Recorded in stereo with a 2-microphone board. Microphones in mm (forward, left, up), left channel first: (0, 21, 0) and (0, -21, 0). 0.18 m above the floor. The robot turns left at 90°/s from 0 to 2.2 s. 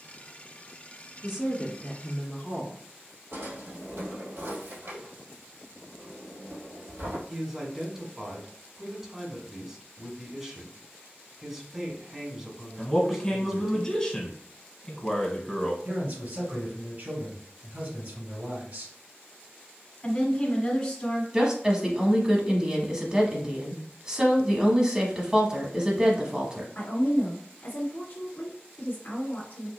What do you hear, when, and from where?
1.2 s a woman speaking: 150° right, 1.6 m; by 2.8 s 120° left, 1.6 m
3.3 s a drawer: 70° right (ahead or behind), 2 m
7.3 s a man speaking: 5° right (ahead or behind), 1.3 m
12.8 s a man speaking: 20° left (ahead or behind), 1.4 m
15.8 s a man speaking: 35° right (ahead or behind), 2 m
20.0 s a woman speaking: 25° left (ahead or behind), 1.5 m
21.3 s a woman speaking: 20° right (ahead or behind), 1.1 m
26.8 s a woman speaking: 50° left (ahead or behind), 1.5 m